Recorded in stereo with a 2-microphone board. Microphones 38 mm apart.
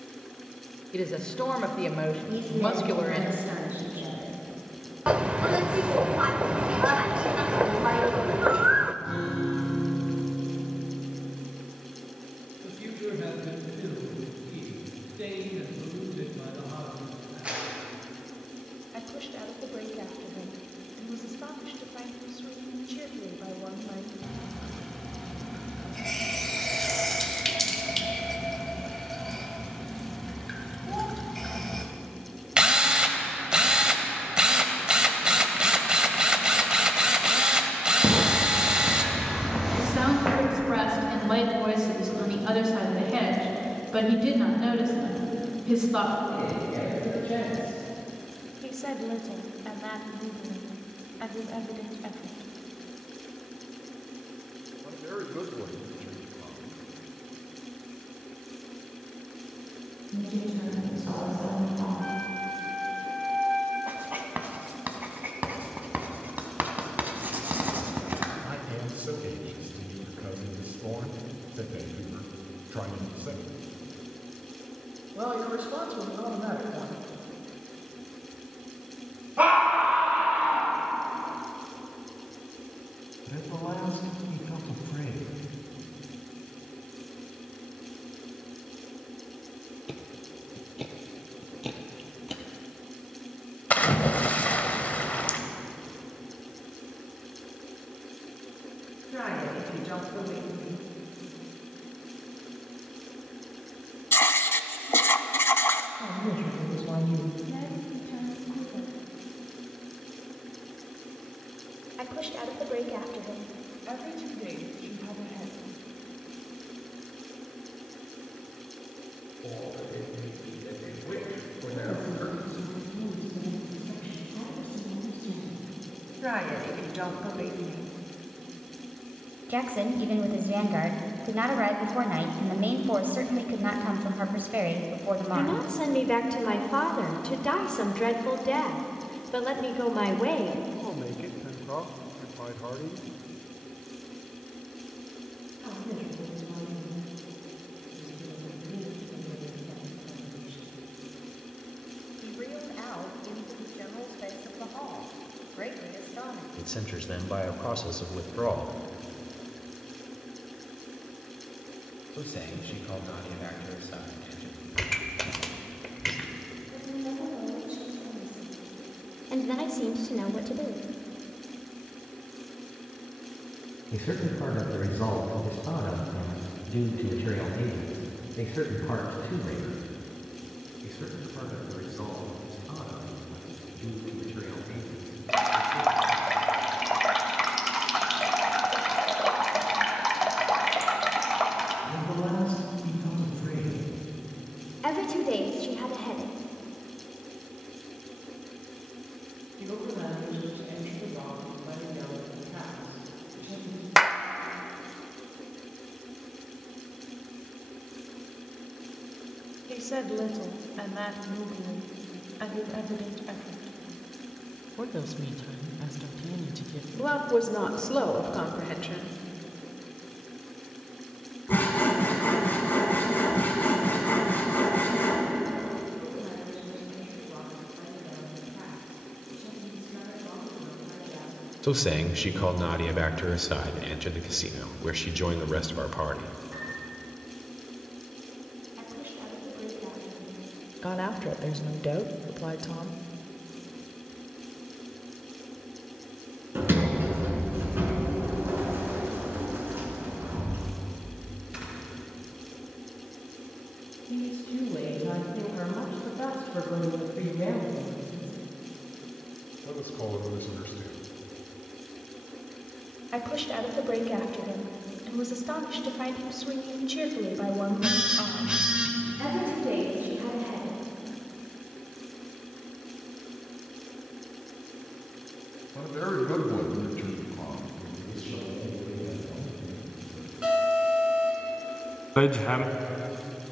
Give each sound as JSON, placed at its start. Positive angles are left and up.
{"t": 0.9, "sound": "a woman speaking", "side_deg": 20, "distance_m": 1.2}
{"t": 2.3, "sound": "a woman speaking", "side_deg": -60, "distance_m": 3.5}
{"t": 5.1, "sound": "a bird", "side_deg": -30, "distance_m": 0.6}
{"t": 9.0, "sound": "a guitar", "side_deg": -20, "distance_m": 3.5}
{"t": 12.6, "sound": "a man speaking", "side_deg": -35, "distance_m": 5.0}
{"t": 17.4, "sound": "a clap", "side_deg": -30, "distance_m": 5.0}
{"t": 18.9, "sound": "a woman speaking", "side_deg": -5, "distance_m": 1.7}
{"t": 24.2, "sound": "a running tap", "side_deg": 10, "distance_m": 1.4}
{"t": 30.9, "sound": "a child speaking", "side_deg": -10, "distance_m": 1.6}
{"t": 32.6, "sound": "a drill", "side_deg": -25, "distance_m": 1.4}
{"t": 38.0, "sound": "footsteps", "side_deg": -20, "distance_m": 0.6}
{"t": 39.8, "sound": "a woman speaking", "side_deg": -20, "distance_m": 4.0}
{"t": 46.3, "sound": "a man speaking", "side_deg": 40, "distance_m": 7.5}
{"t": 48.6, "sound": "a woman speaking", "side_deg": 10, "distance_m": 1.4}
{"t": 54.8, "sound": "a man speaking", "side_deg": -30, "distance_m": 1.4}
{"t": 60.1, "sound": "a woman speaking", "side_deg": -5, "distance_m": 3.5}
{"t": 62.0, "sound": "a flute", "side_deg": 15, "distance_m": 3.5}
{"t": 63.9, "sound": "writing", "side_deg": -50, "distance_m": 1.5}
{"t": 68.4, "sound": "a man speaking", "side_deg": -45, "distance_m": 2.0}
{"t": 75.2, "sound": "a woman speaking", "side_deg": -45, "distance_m": 1.6}
{"t": 79.4, "sound": "a scream", "side_deg": -45, "distance_m": 8.0}
{"t": 83.3, "sound": "a man speaking", "side_deg": 55, "distance_m": 2.5}
{"t": 89.9, "sound": "ticking", "side_deg": 0, "distance_m": 1.5}
{"t": 93.7, "sound": "a splash", "side_deg": 45, "distance_m": 1.0}
{"t": 99.1, "sound": "a woman speaking", "side_deg": 0, "distance_m": 4.5}
{"t": 104.1, "sound": "writing", "side_deg": 85, "distance_m": 0.6}
{"t": 106.0, "sound": "a woman speaking", "side_deg": 40, "distance_m": 1.5}
{"t": 107.5, "sound": "a woman speaking", "side_deg": 60, "distance_m": 1.9}
{"t": 112.0, "sound": "a woman speaking", "side_deg": -25, "distance_m": 1.3}
{"t": 113.9, "sound": "a woman speaking", "side_deg": -10, "distance_m": 1.8}
{"t": 119.4, "sound": "a man speaking", "side_deg": 80, "distance_m": 4.5}
{"t": 121.7, "sound": "a woman speaking", "side_deg": 45, "distance_m": 6.0}
{"t": 126.2, "sound": "a woman speaking", "side_deg": -20, "distance_m": 2.0}
{"t": 129.5, "sound": "a woman speaking", "side_deg": -55, "distance_m": 1.4}
{"t": 135.3, "sound": "a woman speaking", "side_deg": 25, "distance_m": 1.2}
{"t": 140.7, "sound": "a man speaking", "side_deg": 20, "distance_m": 0.9}
{"t": 145.6, "sound": "a woman speaking", "side_deg": -20, "distance_m": 6.5}
{"t": 152.2, "sound": "a woman speaking", "side_deg": 40, "distance_m": 1.7}
{"t": 156.6, "sound": "a man speaking", "side_deg": 20, "distance_m": 1.1}
{"t": 162.1, "sound": "a man speaking", "side_deg": 50, "distance_m": 1.9}
{"t": 164.7, "sound": "a pop", "side_deg": 5, "distance_m": 1.2}
{"t": 166.7, "sound": "a woman speaking", "side_deg": -35, "distance_m": 6.5}
{"t": 169.3, "sound": "a woman speaking", "side_deg": 10, "distance_m": 1.2}
{"t": 173.9, "sound": "a man speaking", "side_deg": 65, "distance_m": 2.0}
{"t": 180.8, "sound": "a man speaking", "side_deg": 5, "distance_m": 3.5}
{"t": 185.3, "sound": "dripping", "side_deg": -5, "distance_m": 1.6}
{"t": 191.8, "sound": "a man speaking", "side_deg": 35, "distance_m": 6.0}
{"t": 194.8, "sound": "a woman speaking", "side_deg": 15, "distance_m": 1.5}
{"t": 199.6, "sound": "a woman speaking", "side_deg": -70, "distance_m": 6.5}
{"t": 204.0, "sound": "a clap", "side_deg": -5, "distance_m": 0.7}
{"t": 209.7, "sound": "a woman speaking", "side_deg": 0, "distance_m": 1.3}
{"t": 214.8, "sound": "a woman speaking", "side_deg": 0, "distance_m": 0.9}
{"t": 216.9, "sound": "a woman speaking", "side_deg": 20, "distance_m": 1.2}
{"t": 221.5, "sound": "sawing", "side_deg": 60, "distance_m": 2.5}
{"t": 225.9, "sound": "a woman speaking", "side_deg": -35, "distance_m": 3.0}
{"t": 231.6, "sound": "a man speaking", "side_deg": -10, "distance_m": 0.8}
{"t": 236.5, "sound": "a piano", "side_deg": -70, "distance_m": 7.0}
{"t": 238.8, "sound": "a woman speaking", "side_deg": -65, "distance_m": 3.0}
{"t": 240.8, "sound": "a woman speaking", "side_deg": 15, "distance_m": 0.9}
{"t": 246.6, "sound": "a sliding door", "side_deg": -75, "distance_m": 2.5}
{"t": 251.5, "sound": "snoring", "side_deg": -25, "distance_m": 5.0}
{"t": 254.1, "sound": "a woman speaking", "side_deg": 55, "distance_m": 2.5}
{"t": 259.6, "sound": "a man speaking", "side_deg": 55, "distance_m": 1.5}
{"t": 263.1, "sound": "a woman speaking", "side_deg": -5, "distance_m": 1.7}
{"t": 267.8, "sound": "a phone buzzing", "side_deg": -25, "distance_m": 1.7}
{"t": 269.2, "sound": "a woman speaking", "side_deg": -65, "distance_m": 4.5}
{"t": 275.8, "sound": "a man speaking", "side_deg": 55, "distance_m": 2.0}
{"t": 277.8, "sound": "a man speaking", "side_deg": 10, "distance_m": 3.5}
{"t": 280.4, "sound": "an alarm", "side_deg": -30, "distance_m": 3.5}
{"t": 282.2, "sound": "hammering", "side_deg": 30, "distance_m": 0.9}